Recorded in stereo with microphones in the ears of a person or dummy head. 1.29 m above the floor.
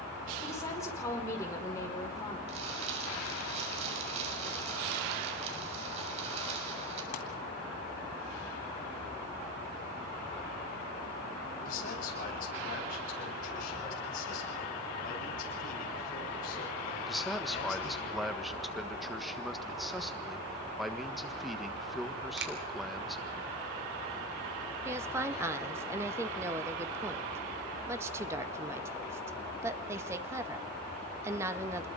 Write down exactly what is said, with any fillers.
He decided to call a meeting of the neighboring farmers. Dissatisfied as to the action taken, Tricia has insisted on intervening for herself. Dissatisfied as to the lavish expenditure, she must incessantly, by means of feeding, fill her silk glands. He has fine eyes, and I think no other good point. Much too dark for my taste, but they say clever, and not another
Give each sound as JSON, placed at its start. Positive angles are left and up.
{"t": 0.4, "sound": "a woman speaking", "side_deg": 20, "distance_m": 5.0}
{"t": 2.5, "sound": "crumpling", "side_deg": -40, "distance_m": 6.0}
{"t": 7.1, "sound": "a pop", "side_deg": 60, "distance_m": 2.5}
{"t": 11.7, "sound": "a man speaking", "side_deg": 50, "distance_m": 8.5}
{"t": 17.1, "sound": "a man speaking", "side_deg": 0, "distance_m": 1.5}
{"t": 22.4, "sound": "a finger snap", "side_deg": -70, "distance_m": 3.0}
{"t": 24.9, "sound": "a woman speaking", "side_deg": -20, "distance_m": 1.3}